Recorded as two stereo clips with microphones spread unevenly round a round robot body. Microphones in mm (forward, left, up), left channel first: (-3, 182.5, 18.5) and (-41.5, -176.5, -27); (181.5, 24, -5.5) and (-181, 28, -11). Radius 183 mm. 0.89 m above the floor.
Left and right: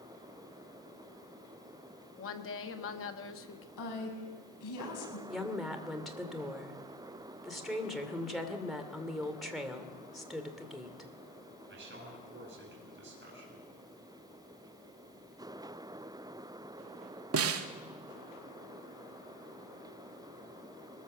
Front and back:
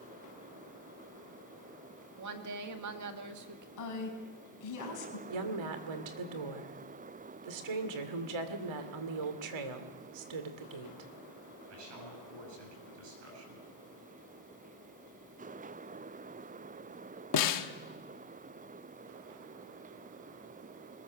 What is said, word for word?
One day, among others who... I... he asked... Young Matt went to the door. The stranger whom Jed had met on the old trail stood at the gate. I shall not force into the discussion.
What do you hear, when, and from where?
2.2 s a woman speaking: 140° left, 1.9 m
3.8 s a woman speaking: 40° left, 5.5 m
5.3 s a woman speaking: 175° left, 2.5 m
11.7 s a man speaking: 155° right, 10 m
17.3 s a snare drum: 40° right, 1.1 m